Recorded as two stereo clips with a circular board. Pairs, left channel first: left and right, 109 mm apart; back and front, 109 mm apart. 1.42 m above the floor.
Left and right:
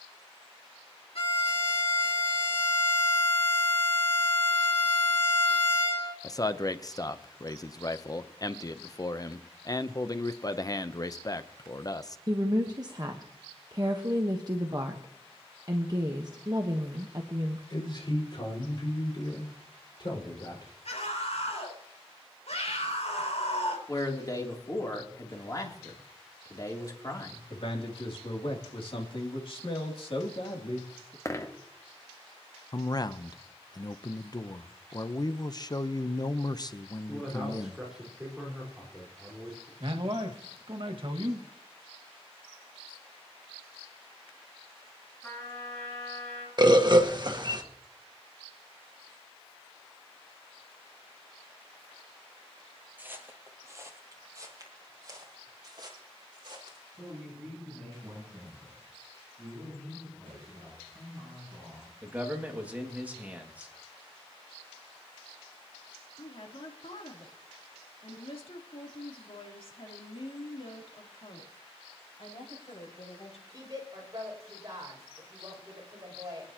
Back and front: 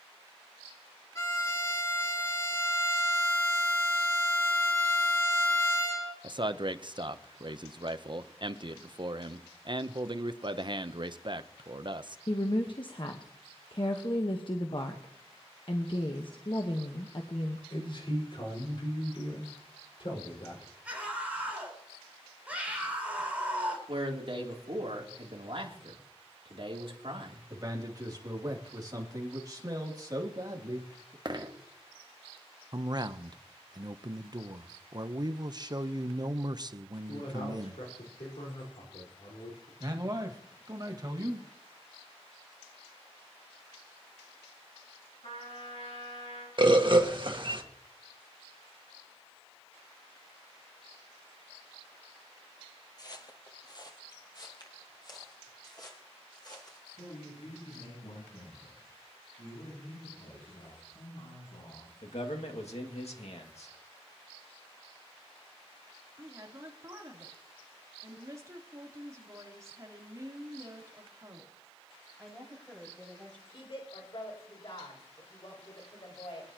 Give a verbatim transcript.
I saw Drake stop, raise his rifle, empty it before him, and holding Ruth by the hand, race back toward us. He removed his hat, carefully lifted the bark, and gazed lovingly at the imp. Is he kind to you, dear? Tell her that. Where the day before had been laughter, today was crying. The bandages were wet with something which smelled so badly. Come round and open the door, or we will show you no mercy when you Your come in. Paper in her pocket, and alive, don't I tell you? The government was in his hands. We had not thought of it, and Mister Fulton's voice had a new note of hope. Unnecessary, but we're going to keep it or throw it to God if you won't give it to the boy.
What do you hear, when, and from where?
1.1 s a violin: 120° left, 2.5 m
6.2 s a man speaking: 40° left, 0.7 m
12.3 s a woman speaking: 140° right, 1.1 m
17.7 s a man speaking: 135° left, 5 m
20.9 s a scream: 75° left, 6.5 m
23.9 s a man speaking: 35° left, 3 m
27.5 s a man speaking: 55° left, 3 m
31.2 s a dropped coin: 35° left, 1.1 m
32.7 s a man speaking: 45° left, 0.7 m
37.1 s a man speaking: 175° right, 4.5 m
39.8 s a man speaking: 55° right, 1.8 m
45.2 s a trumpet: 160° left, 5.5 m
46.6 s a bird: 40° right, 1.4 m
53.0 s footsteps: 150° right, 1.8 m; by 56.8 s 130° right, 3.5 m
56.9 s a man speaking: 170° right, 10 m
62.0 s a man speaking: 165° right, 2 m
66.2 s a woman speaking: 60° left, 3 m
72.2 s a woman speaking: 100° left, 8 m
73.5 s a woman speaking: 145° right, 6.5 m